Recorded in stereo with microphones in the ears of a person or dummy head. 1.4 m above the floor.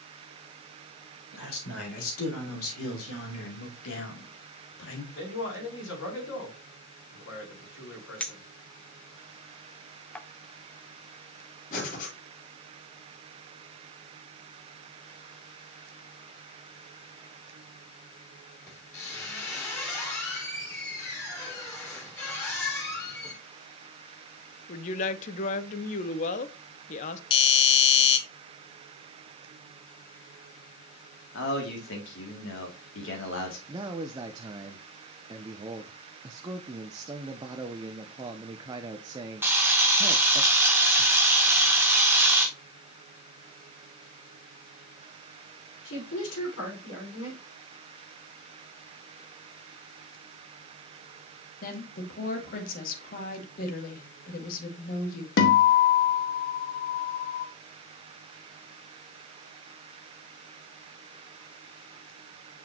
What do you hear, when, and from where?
1.3 s a man speaking: 85° left, 5 m; by 5.0 s 70° left (ahead or behind), 2 m
5.2 s a man speaking: 75° left (ahead or behind), 5 m
8.2 s a clink: 10° left (ahead or behind), 0.6 m
11.7 s breathing: 40° left (ahead or behind), 3.5 m
18.7 s a squeak: 10° left (ahead or behind), 2.5 m
24.7 s a woman speaking: 40° left (ahead or behind), 0.7 m
27.3 s a doorbell: 25° left (ahead or behind), 1.3 m
31.3 s a man speaking: 75° left (ahead or behind), 2.5 m
33.7 s a man speaking: 25° right (ahead or behind), 0.7 m
39.4 s a camera shutter: 10° right (ahead or behind), 1.3 m
45.9 s a woman speaking: 80° left, 5 m
51.6 s a woman speaking: 45° left (ahead or behind), 2 m
55.4 s a guitar: 55° left (ahead or behind), 1.3 m